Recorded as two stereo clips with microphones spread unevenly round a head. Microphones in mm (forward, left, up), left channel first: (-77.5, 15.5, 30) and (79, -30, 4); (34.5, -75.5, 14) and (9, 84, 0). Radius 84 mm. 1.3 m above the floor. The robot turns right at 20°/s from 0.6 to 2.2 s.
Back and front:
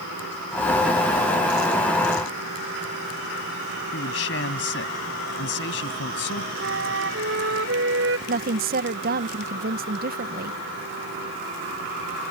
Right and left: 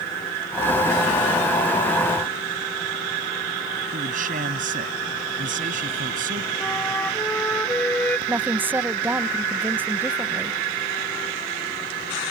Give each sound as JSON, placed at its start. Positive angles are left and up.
{"t": 3.9, "sound": "a man speaking", "azimuth_deg": 145}
{"t": 6.6, "sound": "a flute", "azimuth_deg": 0}
{"t": 8.3, "sound": "a woman speaking", "azimuth_deg": 20}